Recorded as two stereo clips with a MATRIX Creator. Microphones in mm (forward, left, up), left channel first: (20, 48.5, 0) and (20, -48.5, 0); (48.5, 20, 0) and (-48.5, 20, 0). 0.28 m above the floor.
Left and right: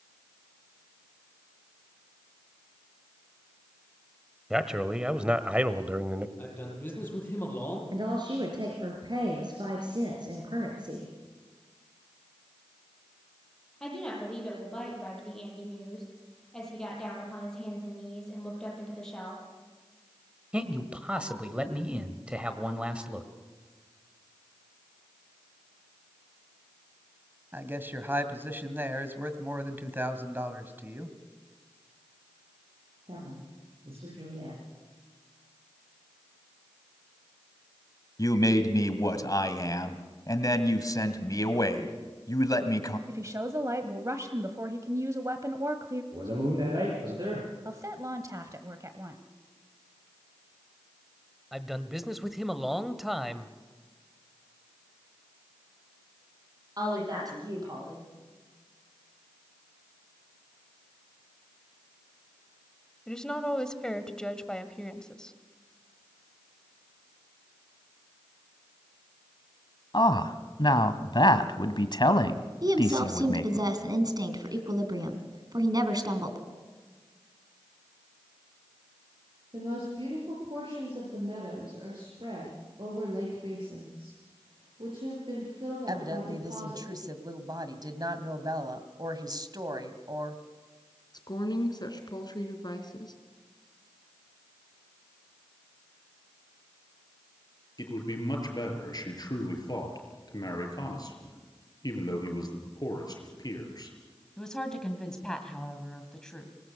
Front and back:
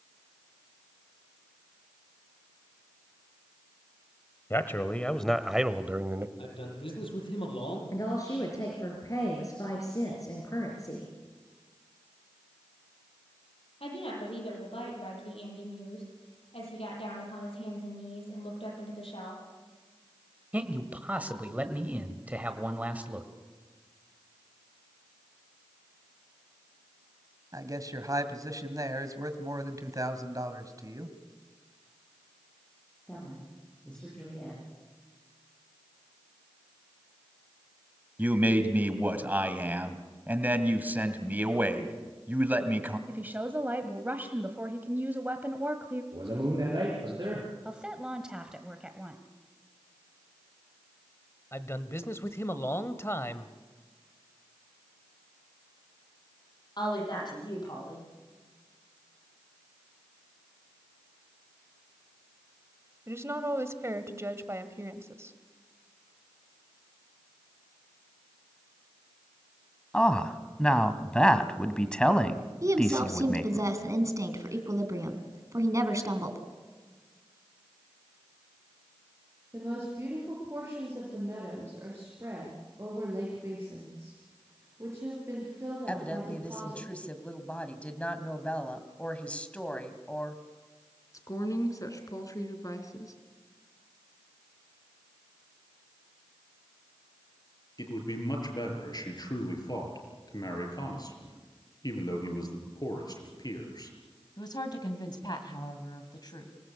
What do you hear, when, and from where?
4.5 s a man speaking: 10° right, 1.0 m; by 6.3 s 145° right, 1.0 m
6.4 s a man speaking: 20° left, 8.5 m
7.9 s a woman speaking: 50° right, 4 m
13.8 s a woman speaking: 5° left, 9.5 m
20.5 s a man speaking: 145° right, 1.6 m
27.5 s a man speaking: 150° right, 1.9 m
33.1 s a woman speaking: 80° right, 9 m
38.2 s a man speaking: 115° left, 2.0 m
43.1 s a woman speaking: 120° right, 1.2 m
46.1 s a man speaking: 130° right, 5.5 m
47.6 s a woman speaking: 105° right, 1.3 m
51.5 s a man speaking: 5° right, 1.1 m
56.8 s a woman speaking: 40° right, 9 m
63.1 s a woman speaking: 165° left, 1.5 m
69.9 s a man speaking: 80° left, 1.5 m
72.6 s a woman speaking: 130° right, 2.5 m
79.5 s a woman speaking: 115° right, 6 m
85.9 s a woman speaking: 70° right, 1.8 m
91.1 s a woman speaking: 50° left, 3 m
97.8 s a man speaking: 45° left, 5 m
104.4 s a woman speaking: 10° left, 2 m